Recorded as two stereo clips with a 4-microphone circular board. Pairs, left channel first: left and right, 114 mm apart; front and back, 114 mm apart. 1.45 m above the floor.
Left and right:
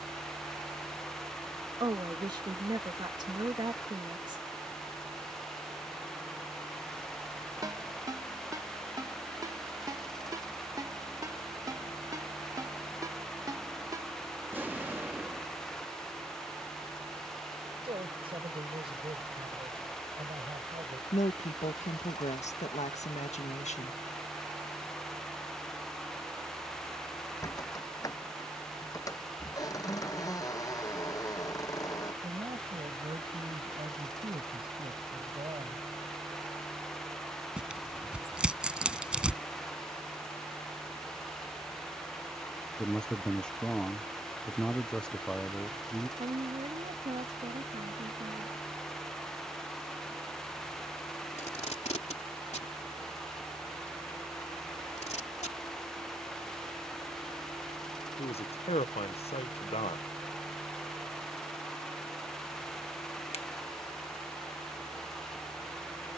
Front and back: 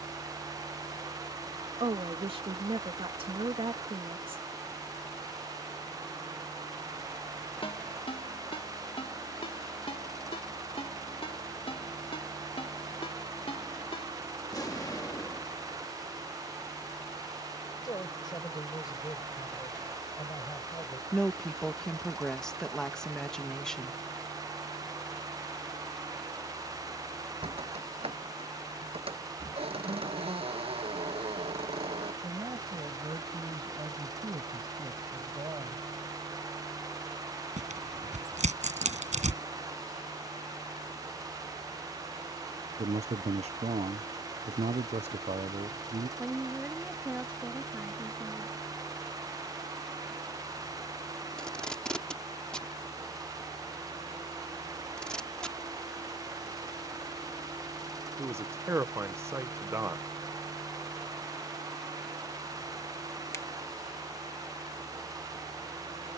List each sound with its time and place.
1.8 s a woman speaking: 140° right
7.6 s a ringtone: 35° right
14.4 s an explosion: 30° right
17.8 s a man speaking: 55° right
21.1 s a woman speaking: 85° left
27.4 s a squeak: 150° left
32.2 s a man speaking: 130° right
37.6 s tearing paper: 170° right
42.8 s a man speaking: 170° left
46.2 s a woman speaking: 100° right
51.4 s tape being pulled: 85° left
58.2 s a man speaking: 115° left
63.3 s a finger snap: 65° left